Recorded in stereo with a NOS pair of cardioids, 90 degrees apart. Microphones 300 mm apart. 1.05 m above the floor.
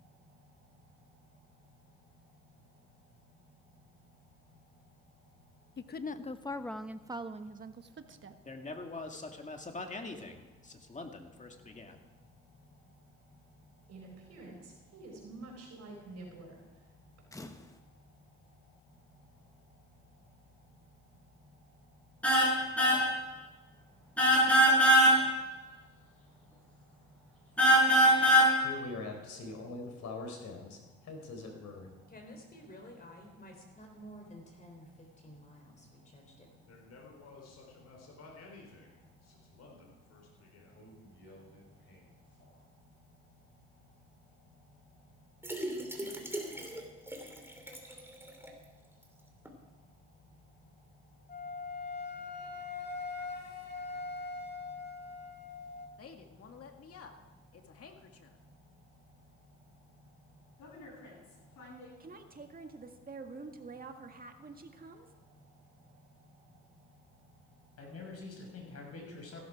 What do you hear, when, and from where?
5.8 s a woman speaking: 40° left, 1.0 m; by 8.3 s 45° right, 1.3 m
8.4 s a man speaking: 25° left, 2 m
13.9 s a woman speaking: 60° right, 5 m
17.3 s a camera shutter: 10° left, 1.1 m
22.2 s a car horn: 5° left, 8 m
28.6 s a man speaking: 65° left, 4 m
32.1 s a woman speaking: 30° left, 4 m
33.8 s a woman speaking: 25° left, 4 m
36.7 s a man speaking: 60° left, 4.5 m
40.7 s a man speaking: 40° left, 7 m
45.4 s a splash: 10° right, 3 m
51.3 s a flute: 35° left, 2 m
56.0 s a woman speaking: 55° left, 2 m
60.6 s a woman speaking: 70° left, 8.5 m
62.0 s a woman speaking: 30° right, 1.9 m
67.8 s a man speaking: 55° left, 6 m